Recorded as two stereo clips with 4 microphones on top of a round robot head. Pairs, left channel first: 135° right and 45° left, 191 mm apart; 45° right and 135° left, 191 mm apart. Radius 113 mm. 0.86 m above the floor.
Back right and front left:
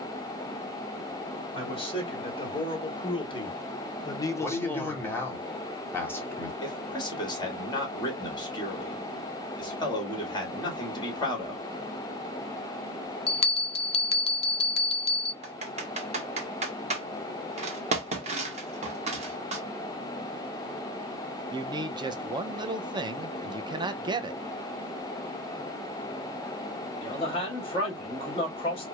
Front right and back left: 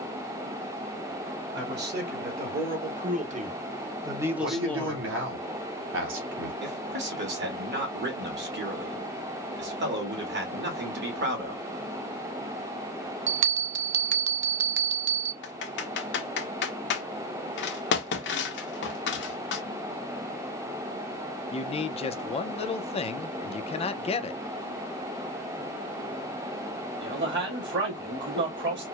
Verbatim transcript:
I was sickened at the horrible cruelty, the needless slaughter. What are you doing now? Asked Luke. If Chrysippus had not written obscurely, this fellow would have had nothing to be proud of. You need just one little thing, and you cannot get it. On the other hand, Franklin could not cross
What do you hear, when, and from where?
1.5 s a man speaking: 160° left, 2.0 m; by 5.1 s 50° right, 0.8 m
4.4 s a man speaking: 145° left, 1.7 m
6.6 s a man speaking: 155° left, 1.9 m
13.3 s a bell: 160° left, 0.7 m
15.4 s typing on a keyboard: 15° right, 1.1 m
21.5 s a man speaking: 10° right, 0.6 m
27.0 s a man speaking: 160° left, 2 m